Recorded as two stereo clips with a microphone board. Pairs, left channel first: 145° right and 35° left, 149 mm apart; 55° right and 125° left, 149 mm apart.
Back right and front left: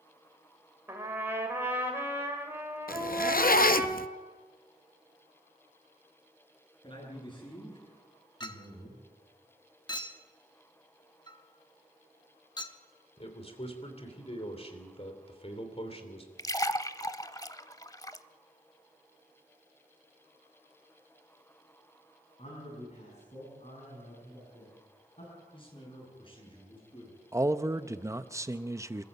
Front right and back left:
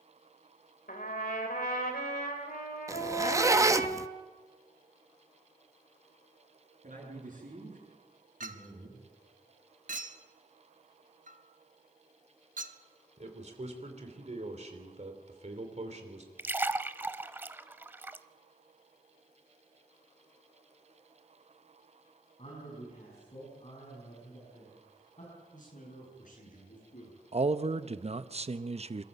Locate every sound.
0.9 s a trumpet: 40° right, 3.5 m
2.9 s a zipper: 165° right, 0.5 m
6.8 s a man speaking: 155° left, 9 m
8.4 s a clink: 155° left, 1.1 m
13.2 s a man speaking: 165° left, 3 m
16.4 s a splash: 175° right, 0.6 m
22.4 s a man speaking: 100° right, 6.5 m
25.5 s a man speaking: 90° right, 8.5 m
27.3 s a man speaking: 100° left, 0.7 m